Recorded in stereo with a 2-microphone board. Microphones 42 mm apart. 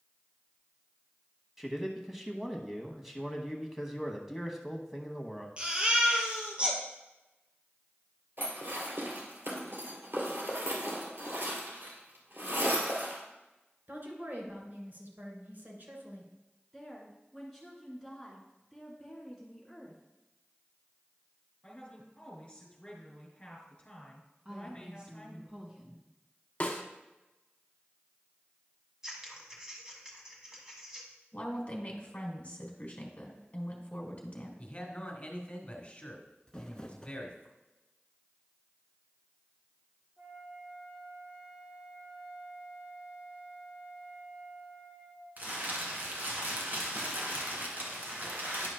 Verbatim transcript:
She did it because she wanted you, and she wanted you because you are the dearest old thing in the world. Don't you worry about me, Missus Burden, he said cheerfully. There, when children die, they are buried in the earth. My husband always sits regularly half the time, but I, I may have time to Napoleon. Why won't they make friends, said Grushenka, and went forward to Dan. He hadn't on anything but a shirt, and he was very...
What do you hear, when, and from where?
1.6 s a man speaking: 5° right (ahead or behind), 1.0 m
5.6 s a baby crying: 30° right (ahead or behind), 1.7 m
8.4 s dishes clattering: 70° right (ahead or behind), 2.5 m
13.9 s a woman speaking: 50° right (ahead or behind), 1.9 m
16.7 s a woman speaking: centre (ahead or behind), 2.5 m
21.6 s a woman speaking: 20° left (ahead or behind), 2.5 m
24.4 s a woman speaking: 25° right (ahead or behind), 1.6 m
26.6 s a snare drum: 35° left (ahead or behind), 0.9 m
29.0 s scissors: 15° right (ahead or behind), 1.4 m
31.3 s a woman speaking: 30° left (ahead or behind), 1.4 m
34.6 s a man speaking: 30° left (ahead or behind), 1.4 m
36.5 s crumpling: 20° left (ahead or behind), 0.8 m
40.2 s a flute: 45° right (ahead or behind), 3 m
45.4 s crumpling: 50° right (ahead or behind), 1.7 m